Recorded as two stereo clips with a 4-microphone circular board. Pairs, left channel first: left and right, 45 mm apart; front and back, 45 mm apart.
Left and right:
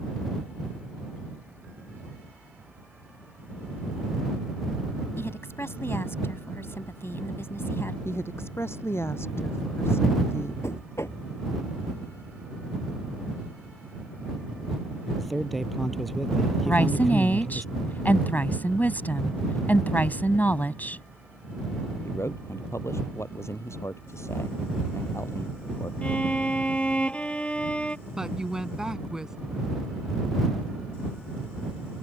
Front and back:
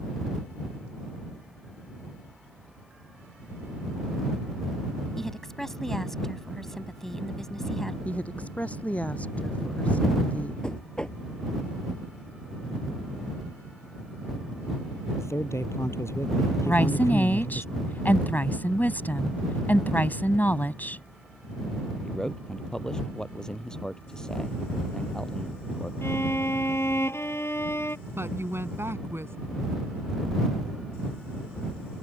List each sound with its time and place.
5.2 s a woman speaking: 80° left
8.1 s a woman speaking: 60° left
10.6 s knocking: 75° left
15.2 s a man speaking: straight ahead
16.6 s a woman speaking: 45° left
22.0 s a man speaking: 75° left
26.0 s a violin: 25° left
28.1 s a woman speaking: 170° right